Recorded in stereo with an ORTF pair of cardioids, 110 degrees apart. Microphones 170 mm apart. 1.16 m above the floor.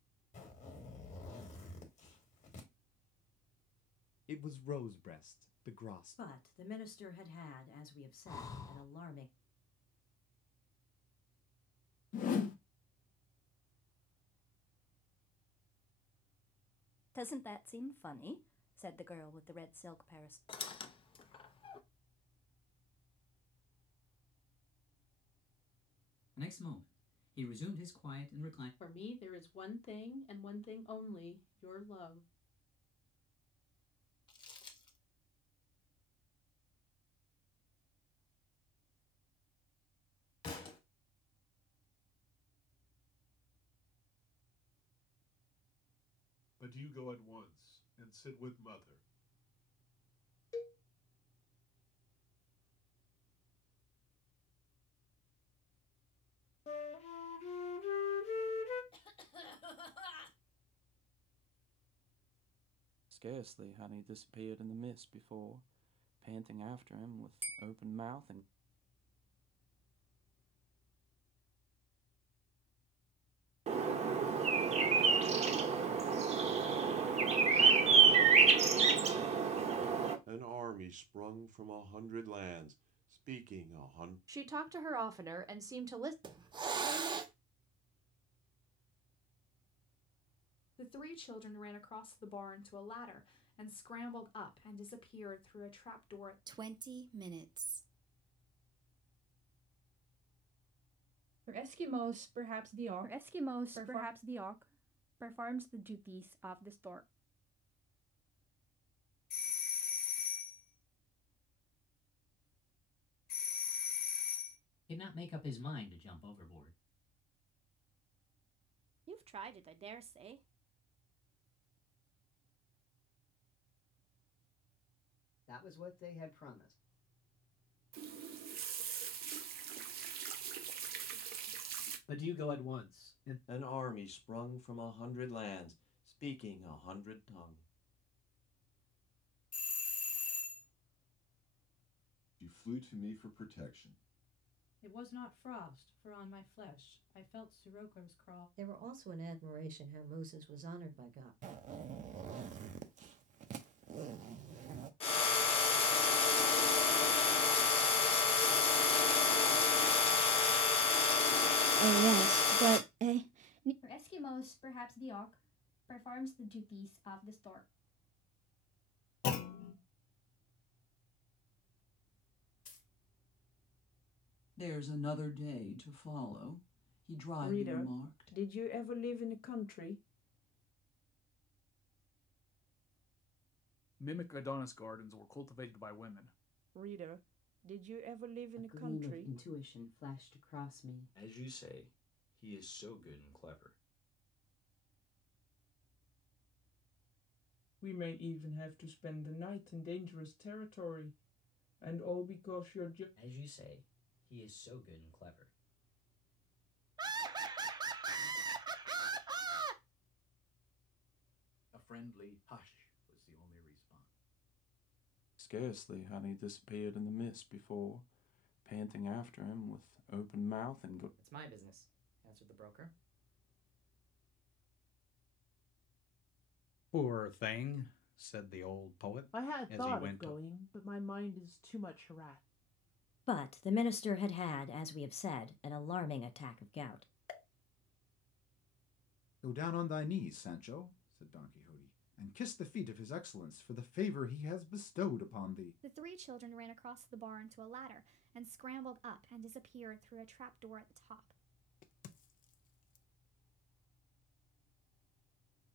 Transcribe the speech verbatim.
It was Rosebreast, the grosbeak. But the minister had had, as we have said, an alarming... Doesn't that seem funny? Said the girl with the red silk parasol. The next moment, he resumed his quiet and reclined. For me, there is one thing, and one thing only, your love. But you go at once and sit with Mother. Scarcely had he disappeared in the mist before, panting after him with open mouth and an army sprung from a hundred lands, speaking a hundred... She talked to her oftener and seemed to listen. The three children ran across the barn to a ladder and scrambled up and disappeared through a trapdoor. Twenty minutes. For Eskimos, perhaps the Ork. For Eskimos, Perform- perhaps the Ork performs the duties of the stork. He did not make up his mind to jump overboard. You've tried it, I dare say. That was what they had promised. But you go at once. An army sprung from a hundred lands, speaking a hundred tongues. You flew to me for protection. It was not frost, for on my flesh I felt Siroko's crawl. They were also in admiration how Moses was honored by God. Oh yes, but eh? For Eskimos, perhaps the Ork performs the duties of the stork. There's another day to follow, he dryly Reader, remarked. Did you ever live in a country? Mimic-Adonis gardens were cultivated by women. Reader, did you ever live in a, a country? A gleam of intuition flashed across me. As you say, he is so good and clever. We may even have to spend the night in dangerous territory, and all because you're just... As you say, he is so good and clever. A friendly hush was the only response. Scarcely had he disappeared in the mist before, panting after him with open mouth and... Go- it's my business, answered the broker. Poor thing, said the old poet. I had thought of going, to... but my mind is too much harassed. But the minister had had, as we have said, an alarming attack of gout. Go down on thy knees, Sancho, said Don Quixote, and kiss the feet of his excellence for the favor he has bestowed upon thee. The three children ran across the barn to a ladder and scrambled up and disappeared through a trapdoor at the top.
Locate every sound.
0.3 s a zipper: 45° left, 1.5 m
4.3 s a man speaking: 50° left, 0.5 m
6.2 s a woman speaking: 65° left, 1.2 m
8.3 s breathing: 20° left, 0.5 m
12.1 s a whoosh: 55° left, 0.7 m
17.1 s a woman speaking: 10° left, 0.7 m
20.5 s a squeak: 30° left, 0.6 m
26.4 s a man speaking: 30° left, 1.7 m
28.8 s a woman speaking: 40° left, 1.2 m
34.3 s crumpling: 25° left, 1.2 m
40.4 s a thud: 35° left, 1.7 m
46.6 s a man speaking: 20° left, 1.1 m
50.5 s a cowbell: 20° left, 0.7 m
56.7 s a flute: 40° left, 0.8 m
58.9 s a cough: 30° left, 1.4 m
63.1 s a man speaking: 35° right, 0.5 m
67.4 s a bell: 15° right, 0.7 m
73.7 s a bird: 40° right, 0.8 m
80.3 s a man speaking: 50° right, 0.8 m
84.3 s a woman speaking: 20° right, 0.8 m
86.2 s a hiss: 30° right, 0.6 m
90.8 s a woman speaking: 30° left, 1.2 m
96.5 s a woman speaking: 25° right, 0.6 m
101.5 s a woman speaking: 50° right, 1.1 m
103.0 s a woman speaking: 10° right, 0.6 m
109.3 s a doorbell: 70° left, 1.4 m
114.9 s a man speaking: 35° left, 1.7 m
119.1 s a woman speaking: 35° right, 0.7 m
125.5 s a man speaking: 60° left, 1.4 m
127.9 s a running tap: 70° right, 0.7 m
132.1 s a man speaking: 60° left, 0.7 m
133.5 s a man speaking: 40° left, 1.0 m
139.5 s a doorbell: 55° left, 1.4 m
142.4 s a man speaking: 35° left, 1.7 m
144.8 s a woman speaking: 70° left, 1.4 m
148.6 s a woman speaking: 55° right, 1.0 m
151.4 s a zipper: 50° right, 0.7 m
155.0 s a drill: 35° left, 1.2 m
161.8 s a woman speaking: 45° right, 0.5 m
163.8 s a woman speaking: 35° left, 1.6 m
169.2 s a clunk: 70° left, 0.9 m
172.7 s a dropped coin: 55° left, 1.4 m
174.6 s a woman speaking: 35° left, 1.8 m
177.4 s a woman speaking: 60° left, 0.9 m
184.0 s a man speaking: 20° left, 0.7 m
186.8 s a woman speaking: 45° right, 0.6 m
188.6 s a woman speaking: 50° left, 1.1 m
191.2 s a man speaking: 25° left, 1.1 m
197.8 s a woman speaking: 40° left, 1.6 m
203.2 s a man speaking: 40° left, 1.5 m
207.0 s laughter: 25° right, 0.7 m
211.7 s a man speaking: 50° left, 1.4 m
215.4 s a man speaking: 50° left, 0.7 m
221.2 s a man speaking: 65° right, 1.1 m
226.9 s a man speaking: 60° left, 0.7 m
229.3 s a woman speaking: 15° left, 0.6 m
233.3 s a woman speaking: 35° left, 0.8 m
237.3 s a pop: 55° left, 0.5 m
239.4 s a man speaking: 50° left, 0.6 m
245.8 s a woman speaking: 45° right, 0.6 m
251.8 s a crack: 55° left, 0.5 m